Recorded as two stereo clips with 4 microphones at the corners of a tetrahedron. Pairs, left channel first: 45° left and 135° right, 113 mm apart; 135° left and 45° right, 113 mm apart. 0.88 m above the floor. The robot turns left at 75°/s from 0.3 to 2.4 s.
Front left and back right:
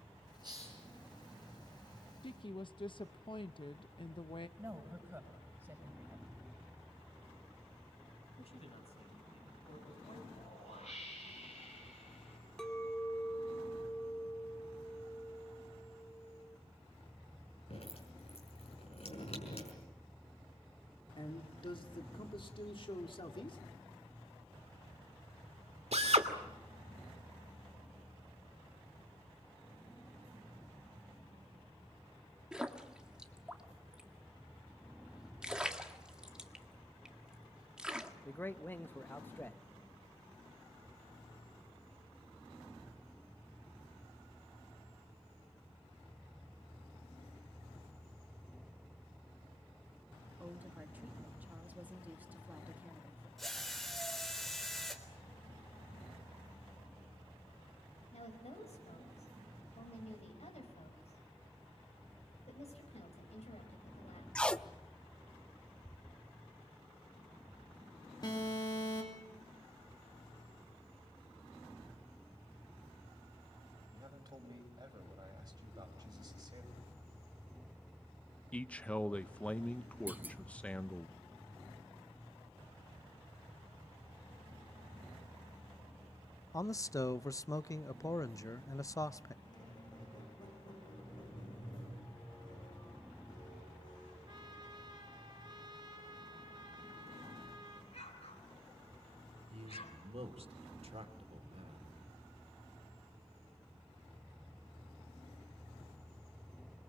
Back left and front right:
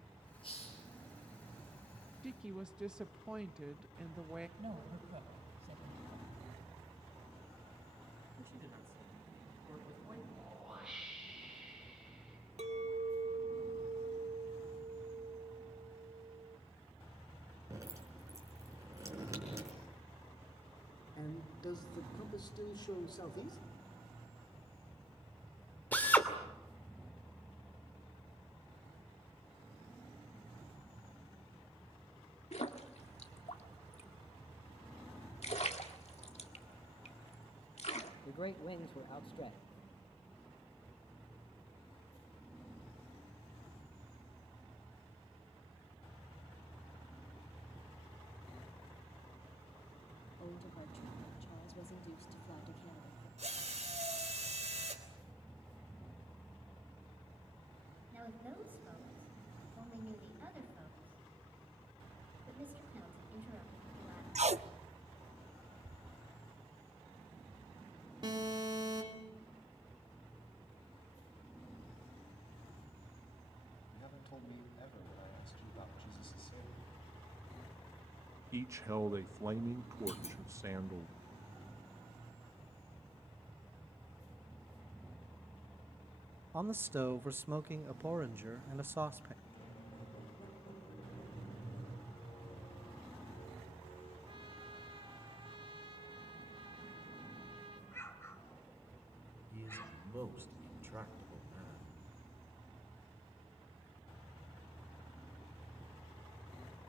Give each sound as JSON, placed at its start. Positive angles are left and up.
{"t": 0.4, "sound": "a hiss", "azimuth_deg": 175, "distance_m": 7.0}
{"t": 2.2, "sound": "a woman speaking", "azimuth_deg": 45, "distance_m": 0.6}
{"t": 4.6, "sound": "a woman speaking", "azimuth_deg": -65, "distance_m": 5.0}
{"t": 8.4, "sound": "a man speaking", "azimuth_deg": 25, "distance_m": 7.0}
{"t": 10.4, "sound": "a whoosh", "azimuth_deg": 40, "distance_m": 9.5}
{"t": 12.6, "sound": "a clink", "azimuth_deg": -40, "distance_m": 2.0}
{"t": 17.7, "sound": "dripping", "azimuth_deg": 20, "distance_m": 5.0}
{"t": 21.2, "sound": "a man speaking", "azimuth_deg": 85, "distance_m": 1.8}
{"t": 25.9, "sound": "a drill", "azimuth_deg": -150, "distance_m": 2.5}
{"t": 32.5, "sound": "a splash", "azimuth_deg": 140, "distance_m": 1.8}
{"t": 38.2, "sound": "a man speaking", "azimuth_deg": 115, "distance_m": 0.9}
{"t": 50.4, "sound": "a woman speaking", "azimuth_deg": 150, "distance_m": 1.7}
{"t": 53.4, "sound": "a drill", "azimuth_deg": -45, "distance_m": 3.5}
{"t": 58.1, "sound": "a woman speaking", "azimuth_deg": 30, "distance_m": 5.5}
{"t": 64.3, "sound": "tape being pulled", "azimuth_deg": -35, "distance_m": 0.6}
{"t": 65.7, "sound": "footsteps", "azimuth_deg": -45, "distance_m": 1.8}
{"t": 68.2, "sound": "an alarm", "azimuth_deg": 0, "distance_m": 3.5}
{"t": 73.9, "sound": "a man speaking", "azimuth_deg": 170, "distance_m": 4.5}
{"t": 78.5, "sound": "a man speaking", "azimuth_deg": -25, "distance_m": 0.7}
{"t": 80.1, "sound": "a clunk", "azimuth_deg": 150, "distance_m": 0.7}
{"t": 86.5, "sound": "a man speaking", "azimuth_deg": 10, "distance_m": 0.5}
{"t": 89.4, "sound": "a squeak", "azimuth_deg": 95, "distance_m": 9.5}
{"t": 94.3, "sound": "a trumpet", "azimuth_deg": -85, "distance_m": 2.5}
{"t": 97.9, "sound": "an explosion", "azimuth_deg": 70, "distance_m": 2.5}
{"t": 99.5, "sound": "a man speaking", "azimuth_deg": -115, "distance_m": 3.0}